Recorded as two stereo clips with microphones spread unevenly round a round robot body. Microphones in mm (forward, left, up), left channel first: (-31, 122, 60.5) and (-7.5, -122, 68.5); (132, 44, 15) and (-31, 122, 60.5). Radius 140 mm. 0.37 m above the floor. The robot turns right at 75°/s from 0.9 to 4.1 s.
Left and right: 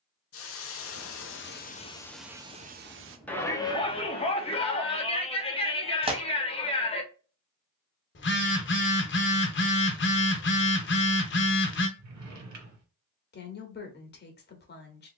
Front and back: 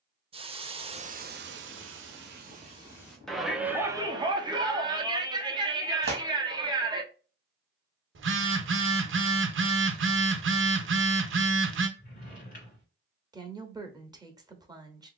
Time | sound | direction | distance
0.3 | a hiss | 85° left | 0.7 m
3.3 | a shout | 25° left | 1.1 m
6.0 | tearing paper | 155° right | 0.7 m
8.2 | a phone buzzing | 140° left | 0.8 m
12.0 | a drawer | 80° right | 1.6 m
13.3 | a woman speaking | 80° left | 1.2 m